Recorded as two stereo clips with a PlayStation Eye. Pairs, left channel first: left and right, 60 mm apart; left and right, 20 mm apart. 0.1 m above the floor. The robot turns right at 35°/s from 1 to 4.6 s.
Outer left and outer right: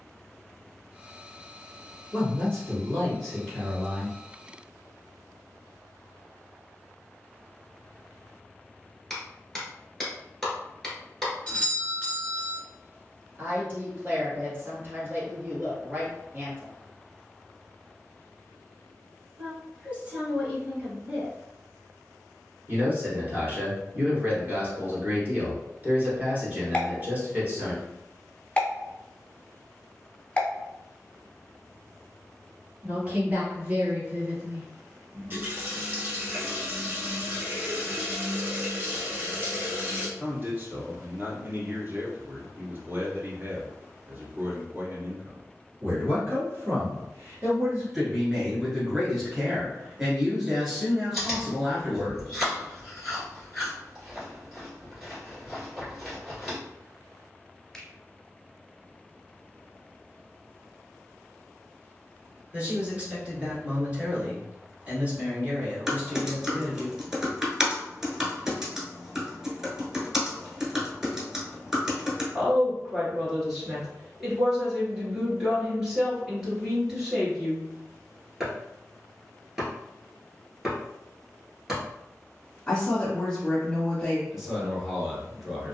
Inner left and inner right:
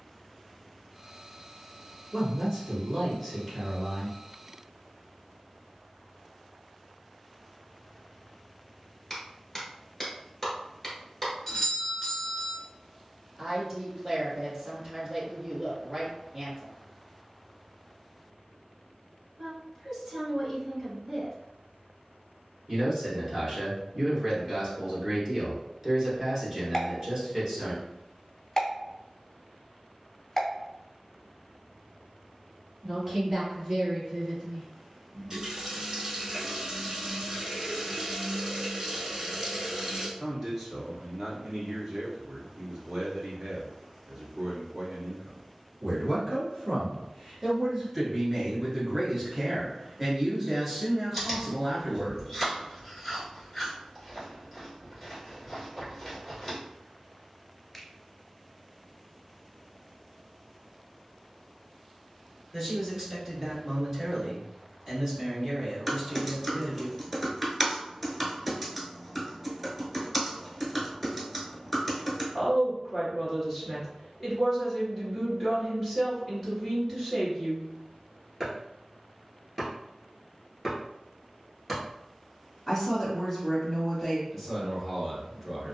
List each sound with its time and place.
2.1 s a man speaking: 25° left (ahead or behind), 1.8 m; by 4.2 s 5° right (ahead or behind), 1.8 m
9.1 s a clap: 10° left (ahead or behind), 1.2 m
11.5 s a doorbell: 20° left (ahead or behind), 1.5 m
13.4 s a woman speaking: 30° right (ahead or behind), 1.6 m
19.4 s a woman speaking: 20° right (ahead or behind), 1.5 m
22.7 s a man speaking: 30° right (ahead or behind), 1.4 m
26.7 s a pop: 25° left (ahead or behind), 0.8 m
32.8 s a woman speaking: 20° right (ahead or behind), 1.9 m
35.1 s a running tap: 35° right (ahead or behind), 1.4 m
40.2 s a man speaking: 30° right (ahead or behind), 1.3 m
45.8 s a man speaking: 30° right (ahead or behind), 1.8 m
47.9 s a man speaking: 10° right (ahead or behind), 1.2 m
51.1 s chewing: centre (ahead or behind), 1.8 m
57.7 s a finger snap: 5° left (ahead or behind), 1.7 m
62.5 s a man speaking: 25° right (ahead or behind), 1.5 m
65.9 s typing on a keyboard: 10° right (ahead or behind), 0.9 m
72.3 s a woman speaking: 5° right (ahead or behind), 1.7 m
78.4 s chopping: 5° right (ahead or behind), 1.5 m
82.7 s a woman speaking: 15° left (ahead or behind), 1.8 m
84.3 s a man speaking: 5° right (ahead or behind), 1.2 m